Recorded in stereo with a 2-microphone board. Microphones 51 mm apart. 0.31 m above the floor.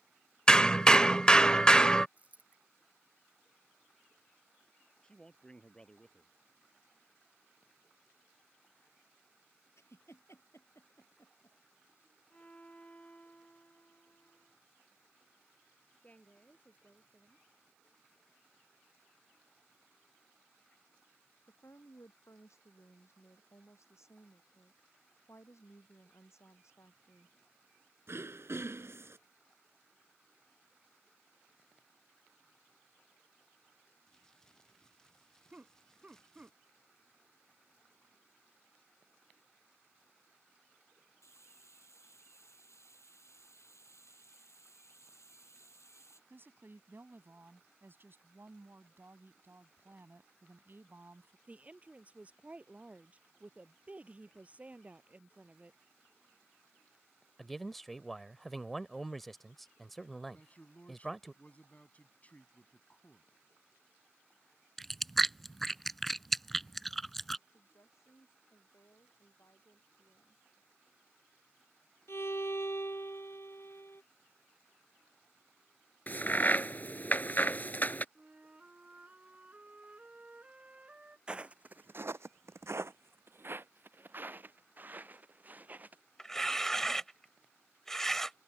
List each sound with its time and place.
0.5 s hammering: 15° left (ahead or behind)
2.2 s a dropped coin: 30° right (ahead or behind)
5.0 s a man speaking: 15° left (ahead or behind)
9.8 s a giggle: 70° left (ahead or behind)
12.3 s a violin: 30° left (ahead or behind)
16.0 s a woman speaking: 30° left (ahead or behind)
21.5 s a woman speaking: 80° left
28.1 s throat clearing: 65° right (ahead or behind)
34.1 s crumpling: 15° left (ahead or behind)
35.5 s laughter: 25° right (ahead or behind)
41.2 s frying: 80° left
46.3 s a woman speaking: 50° right (ahead or behind)
51.5 s a woman speaking: 30° right (ahead or behind)
57.4 s a man speaking: 5° left (ahead or behind)
60.3 s a man speaking: 30° left (ahead or behind)
64.8 s chewing: 5° left (ahead or behind)
67.5 s a woman speaking: 80° left
72.1 s a violin: 65° left (ahead or behind)
76.1 s a crack: 40° left (ahead or behind)
78.2 s a flute: 25° right (ahead or behind)
81.3 s footsteps: 20° right (ahead or behind); by 86.0 s 35° right (ahead or behind)
86.2 s tearing paper: 10° left (ahead or behind)